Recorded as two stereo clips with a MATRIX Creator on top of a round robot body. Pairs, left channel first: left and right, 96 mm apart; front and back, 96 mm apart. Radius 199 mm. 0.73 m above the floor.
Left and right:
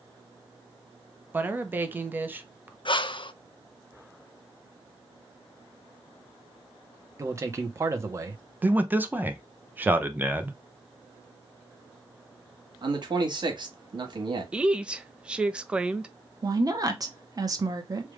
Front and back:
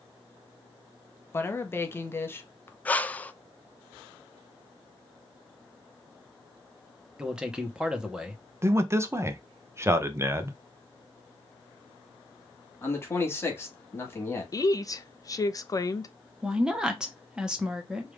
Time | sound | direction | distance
1.3 | a woman speaking | 40° right | 1.0 m
2.9 | breathing | 70° left | 0.5 m
7.2 | a man speaking | 105° right | 1.2 m
8.6 | a man speaking | 145° right | 0.8 m
12.8 | a man speaking | 60° right | 1.7 m
14.5 | a woman speaking | 15° right | 0.7 m
16.4 | a woman speaking | 105° right | 1.2 m